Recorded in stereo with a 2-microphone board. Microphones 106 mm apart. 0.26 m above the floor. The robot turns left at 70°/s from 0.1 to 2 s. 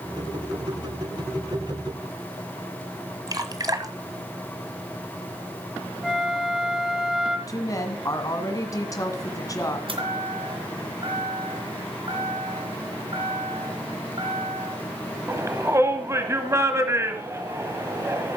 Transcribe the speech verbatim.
Two men are already detailed for the job. Oh, the humanities!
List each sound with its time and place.
3.3 s dripping: 35° right (ahead or behind), 1.0 m
6.0 s a flute: centre (ahead or behind), 1.7 m
7.5 s a woman speaking: 30° left (ahead or behind), 1.9 m
9.9 s a chime: 50° right (ahead or behind), 2.0 m
15.3 s a shout: 25° right (ahead or behind), 1.2 m